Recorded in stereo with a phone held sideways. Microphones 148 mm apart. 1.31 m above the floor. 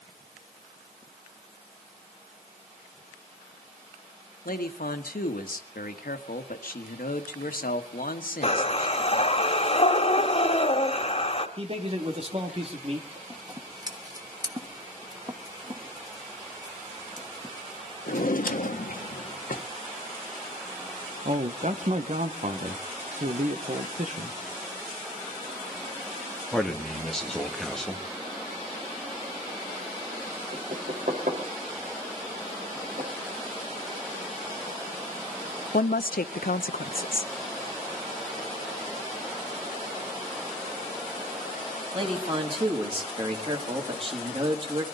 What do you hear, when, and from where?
4.5 s a man speaking: 80° left, 1.5 m
8.4 s breathing: 45° left (ahead or behind), 1.7 m
11.6 s a man speaking: 40° right (ahead or behind), 2.5 m
13.3 s scissors: 25° right (ahead or behind), 1.4 m
18.1 s a drawer: 70° left (ahead or behind), 1.3 m
21.2 s a man speaking: 55° right (ahead or behind), 1.4 m
26.5 s a man speaking: 5° left (ahead or behind), 2 m
30.5 s knocking: 65° right (ahead or behind), 4.5 m
35.7 s a woman speaking: 80° left, 0.7 m
41.9 s a man speaking: 35° right (ahead or behind), 3 m